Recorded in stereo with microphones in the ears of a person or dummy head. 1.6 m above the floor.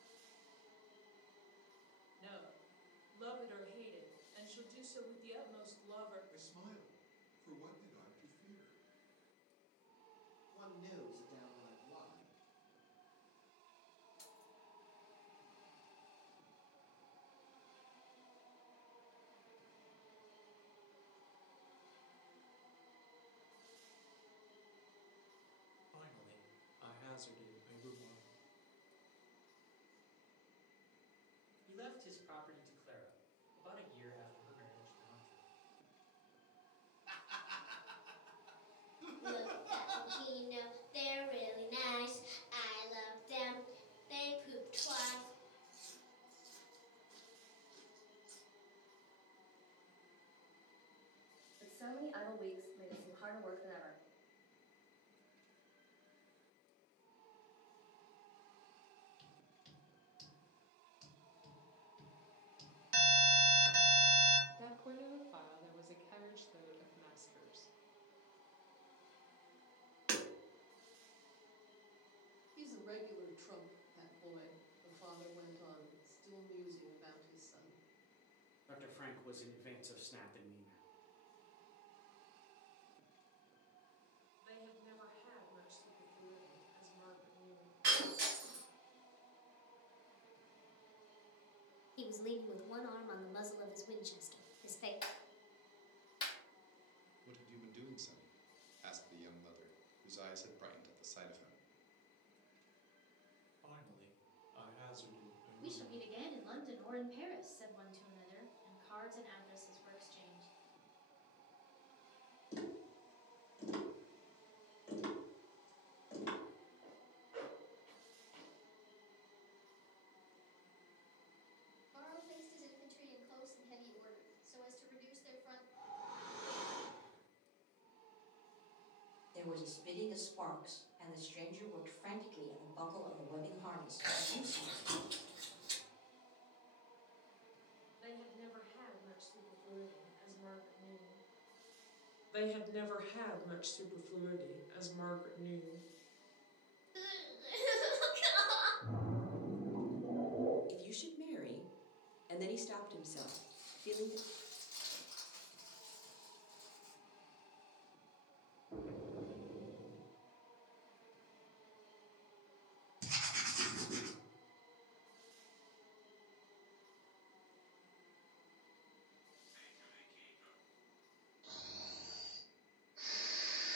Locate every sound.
2.2 s a woman speaking: 75° right (ahead or behind), 0.9 m
6.3 s a man speaking: 70° right (ahead or behind), 1.4 m
10.5 s a man speaking: 35° left (ahead or behind), 0.6 m
14.2 s keys jangling: centre (ahead or behind), 2.0 m
25.9 s a woman speaking: 75° left (ahead or behind), 0.6 m
31.7 s a man speaking: 5° right (ahead or behind), 1.8 m
37.1 s laughter: 25° right (ahead or behind), 1.0 m
39.2 s singing: 40° left (ahead or behind), 1.1 m
44.7 s chewing: 25° right (ahead or behind), 1.0 m
51.6 s a woman speaking: 15° right (ahead or behind), 0.9 m
52.9 s a snare drum: 50° right (ahead or behind), 0.8 m
59.2 s tapping: centre (ahead or behind), 2.0 m
62.9 s an alarm: 70° right (ahead or behind), 1.3 m
64.5 s a woman speaking: 15° right (ahead or behind), 0.6 m
70.1 s hammering: 65° right (ahead or behind), 0.7 m
72.6 s a woman speaking: 10° right (ahead or behind), 0.7 m
78.7 s a man speaking: 15° left (ahead or behind), 0.7 m
84.4 s a woman speaking: 70° right (ahead or behind), 1.1 m
87.8 s breaking glass: 60° right (ahead or behind), 1.4 m
92.0 s a woman speaking: 70° left (ahead or behind), 0.5 m
95.0 s a clap: 35° left (ahead or behind), 1.3 m
97.2 s a man speaking: 45° right (ahead or behind), 0.6 m
103.6 s a woman speaking: 40° right (ahead or behind), 0.9 m
105.6 s a woman speaking: centre (ahead or behind), 1.0 m
112.5 s tapping: 15° left (ahead or behind), 1.7 m
116.8 s a zipper: 35° right (ahead or behind), 1.0 m
121.9 s a woman speaking: 5° right (ahead or behind), 1.6 m
125.7 s a whoosh: 55° right (ahead or behind), 1.7 m
129.3 s a woman speaking: centre (ahead or behind), 1.7 m
134.0 s chewing: 20° right (ahead or behind), 1.4 m
138.0 s a woman speaking: 5° right (ahead or behind), 1.8 m
142.3 s a woman speaking: 70° left (ahead or behind), 0.6 m
146.9 s crying: 15° right (ahead or behind), 0.6 m
148.8 s a splash: 20° right (ahead or behind), 1.1 m
150.7 s a woman speaking: 60° left (ahead or behind), 0.6 m
153.2 s crushing: 15° left (ahead or behind), 1.7 m
158.7 s a splash: 10° right (ahead or behind), 0.8 m
163.0 s writing: 45° right (ahead or behind), 0.6 m
169.4 s whispering: 10° left (ahead or behind), 1.8 m
171.4 s snoring: 50° right (ahead or behind), 0.7 m